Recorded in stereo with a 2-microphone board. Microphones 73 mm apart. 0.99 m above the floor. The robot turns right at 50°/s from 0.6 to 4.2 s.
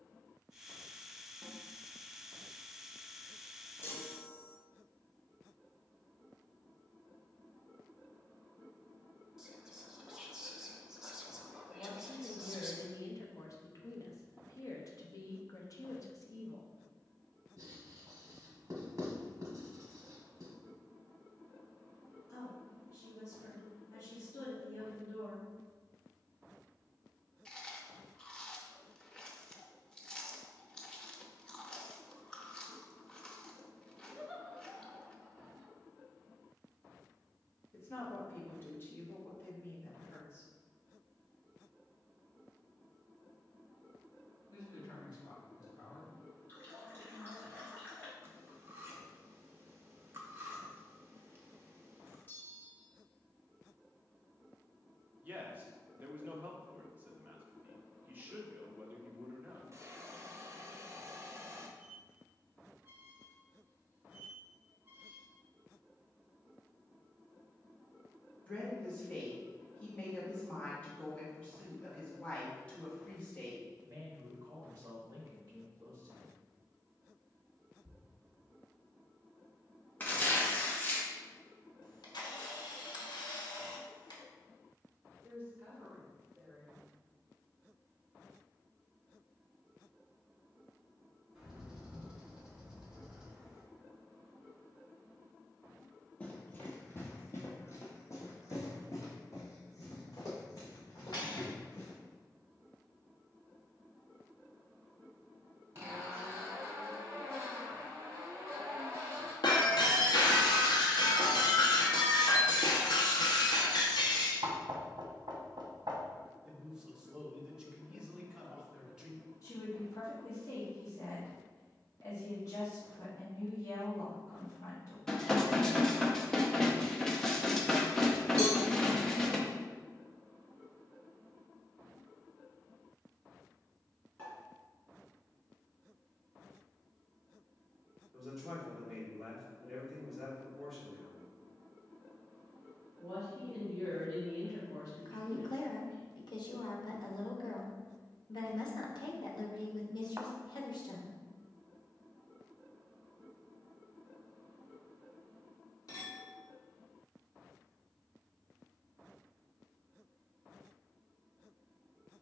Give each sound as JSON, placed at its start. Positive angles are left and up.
{"t": 1.4, "sound": "a snare drum", "side_deg": -15, "distance_m": 0.8}
{"t": 3.8, "sound": "a chime", "side_deg": 30, "distance_m": 0.5}
{"t": 9.4, "sound": "whispering", "side_deg": -10, "distance_m": 0.8}
{"t": 11.7, "sound": "a woman speaking", "side_deg": 50, "distance_m": 0.8}
{"t": 17.6, "sound": "writing", "side_deg": -50, "distance_m": 1.3}
{"t": 22.3, "sound": "a woman speaking", "side_deg": 40, "distance_m": 2.0}
{"t": 27.4, "sound": "chewing", "side_deg": 10, "distance_m": 0.6}
{"t": 34.1, "sound": "laughter", "side_deg": -5, "distance_m": 0.6}
{"t": 37.7, "sound": "a woman speaking", "side_deg": 30, "distance_m": 1.3}
{"t": 44.5, "sound": "a man speaking", "side_deg": 70, "distance_m": 1.9}
{"t": 46.5, "sound": "a running tap", "side_deg": 30, "distance_m": 1.5}
{"t": 48.2, "sound": "cutlery clinking", "side_deg": -35, "distance_m": 0.8}
{"t": 52.3, "sound": "a bell", "side_deg": 25, "distance_m": 0.7}
{"t": 55.2, "sound": "a man speaking", "side_deg": -25, "distance_m": 0.8}
{"t": 59.7, "sound": "a hiss", "side_deg": -40, "distance_m": 0.6}
{"t": 61.8, "sound": "a squeak", "side_deg": -35, "distance_m": 0.8}
{"t": 68.5, "sound": "a woman speaking", "side_deg": 20, "distance_m": 1.3}
{"t": 73.8, "sound": "a man speaking", "side_deg": -45, "distance_m": 1.2}
{"t": 77.8, "sound": "a thud", "side_deg": -30, "distance_m": 0.5}
{"t": 80.0, "sound": "tearing paper", "side_deg": 25, "distance_m": 0.8}
{"t": 81.8, "sound": "a camera shutter", "side_deg": 90, "distance_m": 1.0}
{"t": 85.2, "sound": "a woman speaking", "side_deg": -30, "distance_m": 1.7}
{"t": 91.3, "sound": "a bird", "side_deg": -10, "distance_m": 1.6}
{"t": 96.2, "sound": "running footsteps", "side_deg": 20, "distance_m": 1.0}
{"t": 101.1, "sound": "cutlery clinking", "side_deg": 75, "distance_m": 1.6}
{"t": 105.8, "sound": "a zipper", "side_deg": -40, "distance_m": 1.9}
{"t": 109.4, "sound": "breaking glass", "side_deg": 75, "distance_m": 0.7}
{"t": 114.4, "sound": "knocking", "side_deg": -75, "distance_m": 0.7}
{"t": 116.5, "sound": "a man speaking", "side_deg": -10, "distance_m": 1.1}
{"t": 119.4, "sound": "a woman speaking", "side_deg": 45, "distance_m": 1.8}
{"t": 125.1, "sound": "dishes clattering", "side_deg": 5, "distance_m": 0.6}
{"t": 128.4, "sound": "a cowbell", "side_deg": -40, "distance_m": 1.3}
{"t": 134.2, "sound": "a pop", "side_deg": 20, "distance_m": 1.9}
{"t": 138.1, "sound": "a man speaking", "side_deg": 0, "distance_m": 2.0}
{"t": 143.0, "sound": "a woman speaking", "side_deg": 50, "distance_m": 1.8}
{"t": 145.0, "sound": "a woman speaking", "side_deg": 80, "distance_m": 1.0}
{"t": 150.2, "sound": "a thud", "side_deg": -35, "distance_m": 0.6}
{"t": 155.9, "sound": "a clink", "side_deg": 60, "distance_m": 1.8}